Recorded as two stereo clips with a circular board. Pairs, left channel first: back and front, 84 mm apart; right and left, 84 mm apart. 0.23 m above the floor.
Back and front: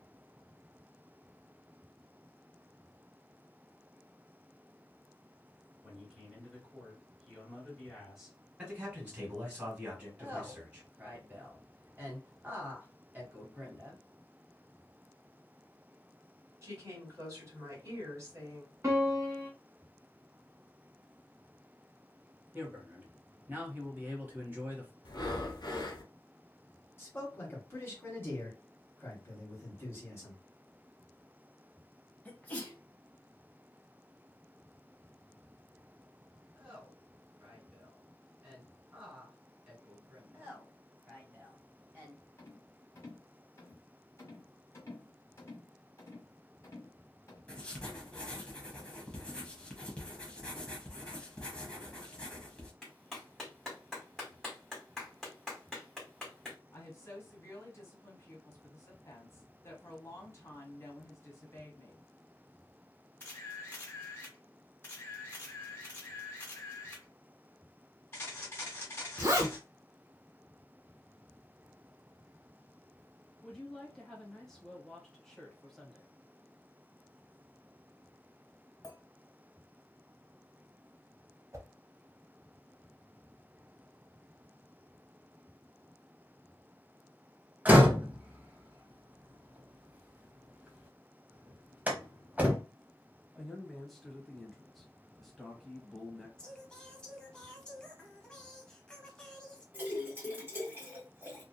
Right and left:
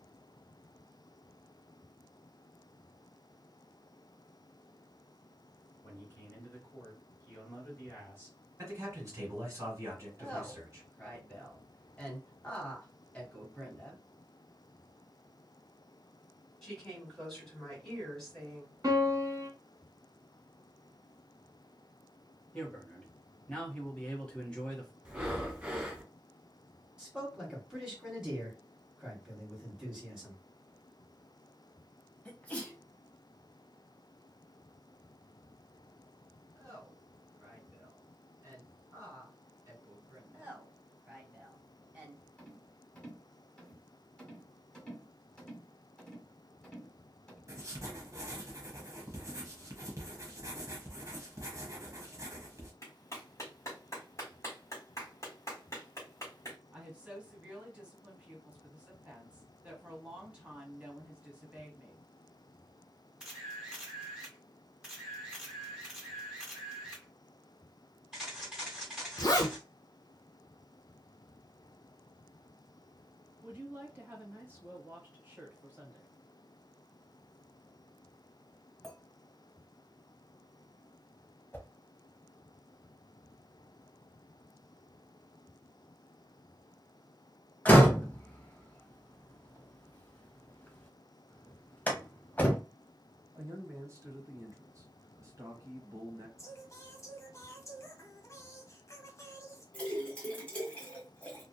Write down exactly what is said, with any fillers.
When he came into the court, he unloaded the ass. At the captain's table, I saw the object of oh, my search. Cried Belle. And, ah, echoed Brenda. She came closer to my ear, saying, Here, Bernard. Now he will be able to enjoy the... Spoke like a British grenadier, cried Billy with enthusiasm. Oh, cried Belle. And, ah, echoed Brenda. Oh, cried Belle. And... I have so severely disciplined pupils for this offense that for a long time no one has disobeyed me. Would you like to have a nice, well-washed shirt for Sunday? A young man stood at the entrance, a stocky, bull-necked...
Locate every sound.
5.8 s a man speaking: 90° right, 1.7 m
8.6 s a man speaking: 65° left, 1.9 m
10.2 s a woman speaking: 40° right, 1.4 m
16.6 s a woman speaking: 15° right, 1.8 m
18.8 s a piano: 45° left, 0.9 m
22.5 s a man speaking: 30° right, 1.2 m
25.1 s breathing: 165° left, 0.7 m
27.0 s a man speaking: 160° left, 1.6 m
32.2 s a sneeze: 135° right, 1.0 m
36.5 s a woman speaking: 60° left, 1.9 m
40.3 s a woman speaking: 35° left, 1.2 m
42.4 s a rattle: 160° right, 1.3 m
47.5 s writing: 110° left, 1.1 m
52.8 s a clap: 100° right, 1.5 m
56.7 s a woman speaking: 155° left, 1.3 m
63.2 s a camera shutter: 170° left, 1.7 m
69.2 s a zipper: 50° right, 0.9 m
73.4 s a woman speaking: 100° left, 1.1 m
78.8 s a clink: 175° left, 1.2 m
81.5 s a whoosh: 40° right, 0.6 m
87.7 s a door slam: 50° right, 0.7 m
93.3 s a man speaking: 90° left, 1.1 m
96.4 s singing: 110° right, 0.7 m
99.7 s a splash: 40° right, 1.4 m